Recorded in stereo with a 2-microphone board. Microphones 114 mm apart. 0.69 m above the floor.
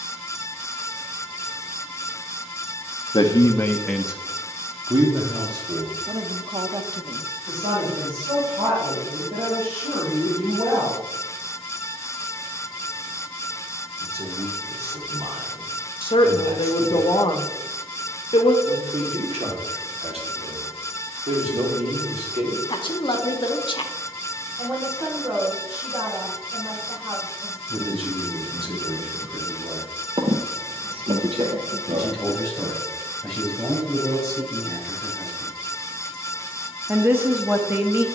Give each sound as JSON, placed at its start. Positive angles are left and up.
{"t": 3.1, "sound": "a man speaking", "side_deg": 45, "distance_m": 0.6}
{"t": 6.1, "sound": "a woman speaking", "side_deg": -45, "distance_m": 0.7}
{"t": 7.5, "sound": "a woman speaking", "side_deg": -40, "distance_m": 3.0}
{"t": 14.0, "sound": "a man speaking", "side_deg": -65, "distance_m": 1.5}
{"t": 16.0, "sound": "a woman speaking", "side_deg": 50, "distance_m": 0.9}
{"t": 18.6, "sound": "a man speaking", "side_deg": -65, "distance_m": 2.0}
{"t": 22.7, "sound": "a woman speaking", "side_deg": 45, "distance_m": 0.8}
{"t": 24.6, "sound": "a woman speaking", "side_deg": -35, "distance_m": 3.5}
{"t": 27.7, "sound": "a man speaking", "side_deg": -50, "distance_m": 3.0}
{"t": 30.2, "sound": "a squeak", "side_deg": -55, "distance_m": 1.0}
{"t": 31.9, "sound": "a man speaking", "side_deg": 0, "distance_m": 3.5}
{"t": 36.9, "sound": "a woman speaking", "side_deg": -20, "distance_m": 0.9}